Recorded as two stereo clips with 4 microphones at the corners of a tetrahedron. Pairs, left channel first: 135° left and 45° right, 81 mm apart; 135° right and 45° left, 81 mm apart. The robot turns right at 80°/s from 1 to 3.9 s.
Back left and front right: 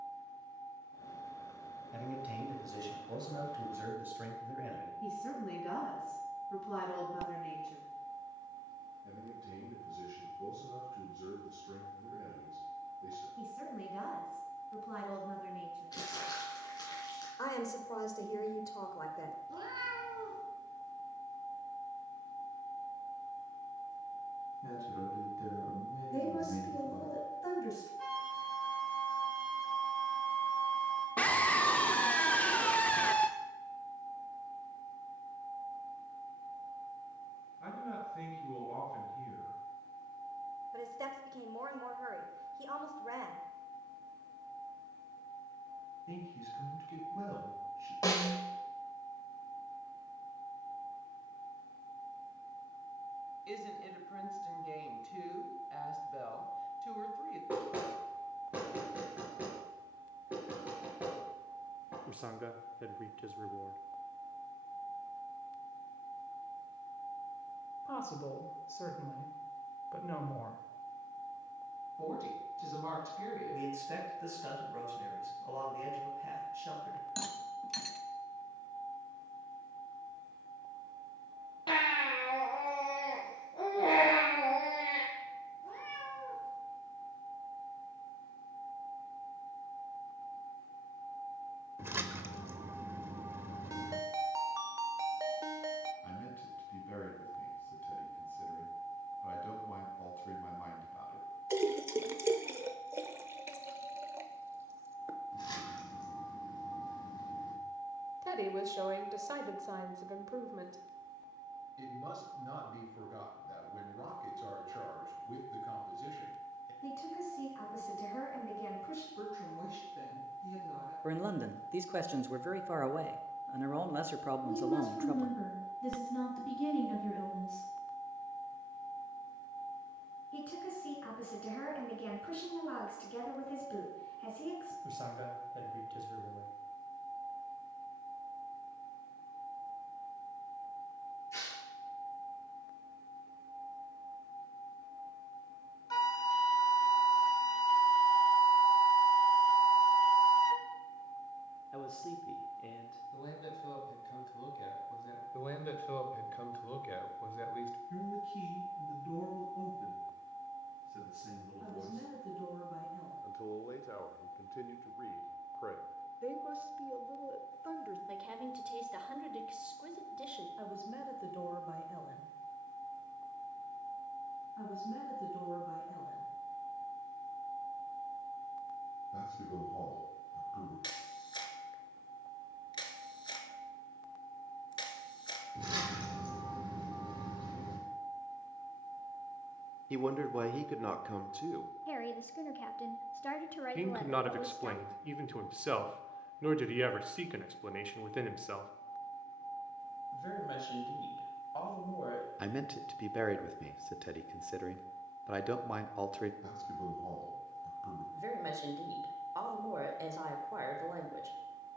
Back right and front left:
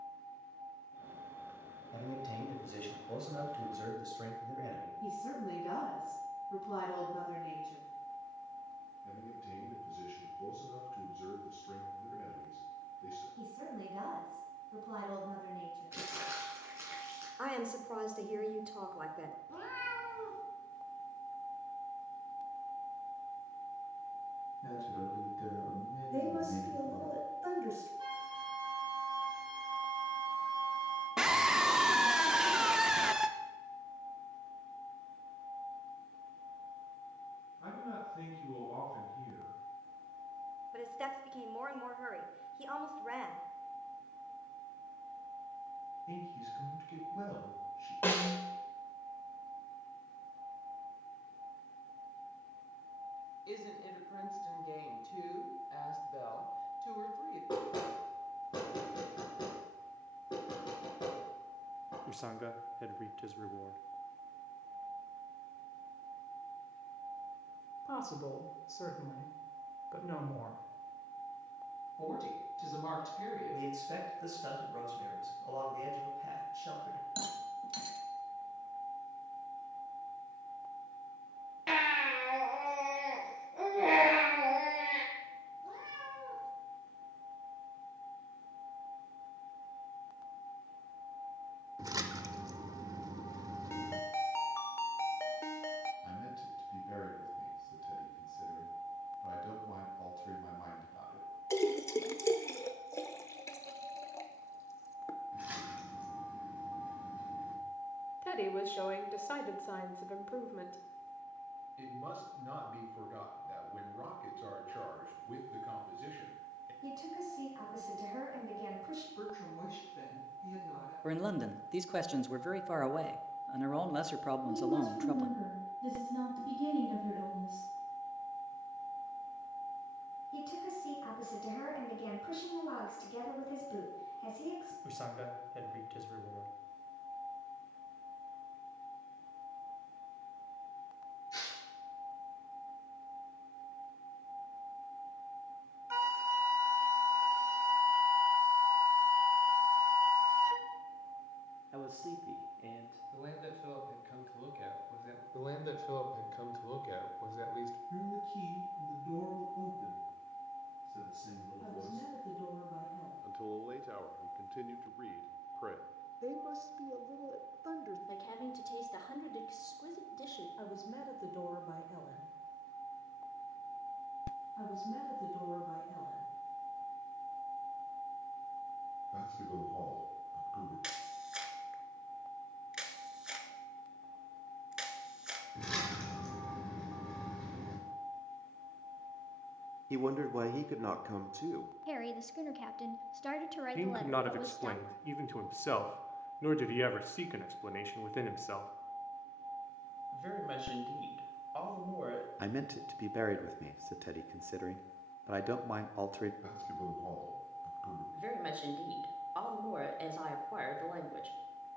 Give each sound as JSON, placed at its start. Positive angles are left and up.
{"t": 1.9, "sound": "a man speaking", "azimuth_deg": -140, "distance_m": 3.5}
{"t": 5.0, "sound": "a woman speaking", "azimuth_deg": -145, "distance_m": 6.5}
{"t": 9.0, "sound": "a man speaking", "azimuth_deg": -75, "distance_m": 5.0}
{"t": 13.4, "sound": "a woman speaking", "azimuth_deg": 35, "distance_m": 4.5}
{"t": 15.9, "sound": "crumpling", "azimuth_deg": 100, "distance_m": 4.0}
{"t": 17.4, "sound": "a woman speaking", "azimuth_deg": 115, "distance_m": 1.6}
{"t": 19.5, "sound": "a cat meowing", "azimuth_deg": -70, "distance_m": 2.5}
{"t": 24.6, "sound": "a man speaking", "azimuth_deg": -90, "distance_m": 4.0}
{"t": 26.1, "sound": "a woman speaking", "azimuth_deg": 95, "distance_m": 3.5}
{"t": 28.0, "sound": "a flute", "azimuth_deg": 50, "distance_m": 5.0}
{"t": 31.2, "sound": "a scream", "azimuth_deg": 115, "distance_m": 0.9}
{"t": 37.6, "sound": "a man speaking", "azimuth_deg": -125, "distance_m": 6.0}
{"t": 40.7, "sound": "a woman speaking", "azimuth_deg": -30, "distance_m": 1.5}
{"t": 46.1, "sound": "a man speaking", "azimuth_deg": -90, "distance_m": 3.5}
{"t": 48.0, "sound": "a snare drum", "azimuth_deg": 165, "distance_m": 2.0}
{"t": 53.5, "sound": "a woman speaking", "azimuth_deg": -125, "distance_m": 1.9}
{"t": 57.5, "sound": "knocking", "azimuth_deg": -115, "distance_m": 5.0}
{"t": 62.1, "sound": "a man speaking", "azimuth_deg": -35, "distance_m": 0.7}
{"t": 67.8, "sound": "a woman speaking", "azimuth_deg": -175, "distance_m": 1.8}
{"t": 72.0, "sound": "a woman speaking", "azimuth_deg": -95, "distance_m": 4.0}
{"t": 73.5, "sound": "a man speaking", "azimuth_deg": 10, "distance_m": 3.5}
{"t": 77.2, "sound": "a rattle", "azimuth_deg": 50, "distance_m": 1.2}
{"t": 81.7, "sound": "a baby crying", "azimuth_deg": 130, "distance_m": 4.5}
{"t": 85.6, "sound": "a cat meowing", "azimuth_deg": 70, "distance_m": 3.0}
{"t": 91.8, "sound": "a splash", "azimuth_deg": 10, "distance_m": 0.8}
{"t": 93.7, "sound": "a ringtone", "azimuth_deg": -80, "distance_m": 0.6}
{"t": 96.0, "sound": "a man speaking", "azimuth_deg": -160, "distance_m": 3.5}
{"t": 101.5, "sound": "a splash", "azimuth_deg": -90, "distance_m": 0.9}
{"t": 105.3, "sound": "a splash", "azimuth_deg": 115, "distance_m": 3.0}
{"t": 108.2, "sound": "a woman speaking", "azimuth_deg": -75, "distance_m": 1.5}
{"t": 111.8, "sound": "a man speaking", "azimuth_deg": -20, "distance_m": 3.0}
{"t": 116.8, "sound": "a woman speaking", "azimuth_deg": 85, "distance_m": 4.5}
{"t": 119.2, "sound": "a woman speaking", "azimuth_deg": -90, "distance_m": 5.5}
{"t": 121.0, "sound": "a man speaking", "azimuth_deg": -35, "distance_m": 0.8}
{"t": 124.4, "sound": "a woman speaking", "azimuth_deg": 55, "distance_m": 4.5}
{"t": 130.3, "sound": "a woman speaking", "azimuth_deg": -150, "distance_m": 4.5}
{"t": 134.8, "sound": "a man speaking", "azimuth_deg": -50, "distance_m": 2.0}
{"t": 141.3, "sound": "tearing paper", "azimuth_deg": -170, "distance_m": 4.5}
{"t": 145.9, "sound": "a flute", "azimuth_deg": 100, "distance_m": 0.7}
{"t": 151.7, "sound": "a man speaking", "azimuth_deg": 75, "distance_m": 1.0}
{"t": 153.1, "sound": "a man speaking", "azimuth_deg": 115, "distance_m": 2.5}
{"t": 155.3, "sound": "a man speaking", "azimuth_deg": -160, "distance_m": 1.4}
{"t": 157.9, "sound": "a man speaking", "azimuth_deg": 40, "distance_m": 5.0}
{"t": 161.6, "sound": "a woman speaking", "azimuth_deg": -135, "distance_m": 5.0}
{"t": 163.2, "sound": "a man speaking", "azimuth_deg": 115, "distance_m": 1.0}
{"t": 166.2, "sound": "a woman speaking", "azimuth_deg": 15, "distance_m": 1.0}
{"t": 168.1, "sound": "a woman speaking", "azimuth_deg": -115, "distance_m": 1.4}
{"t": 170.6, "sound": "a woman speaking", "azimuth_deg": -100, "distance_m": 1.9}
{"t": 174.6, "sound": "a woman speaking", "azimuth_deg": -100, "distance_m": 5.0}
{"t": 179.1, "sound": "a man speaking", "azimuth_deg": 145, "distance_m": 2.5}
{"t": 180.8, "sound": "a camera shutter", "azimuth_deg": 125, "distance_m": 1.3}
{"t": 185.6, "sound": "a splash", "azimuth_deg": -55, "distance_m": 4.5}
{"t": 189.9, "sound": "a man speaking", "azimuth_deg": 15, "distance_m": 0.8}
{"t": 191.9, "sound": "a woman speaking", "azimuth_deg": 145, "distance_m": 0.8}
{"t": 193.8, "sound": "a man speaking", "azimuth_deg": -105, "distance_m": 0.8}
{"t": 200.1, "sound": "a woman speaking", "azimuth_deg": 125, "distance_m": 2.5}
{"t": 202.4, "sound": "a man speaking", "azimuth_deg": 20, "distance_m": 0.8}
{"t": 206.4, "sound": "a man speaking", "azimuth_deg": -65, "distance_m": 2.5}
{"t": 208.1, "sound": "a woman speaking", "azimuth_deg": -20, "distance_m": 1.7}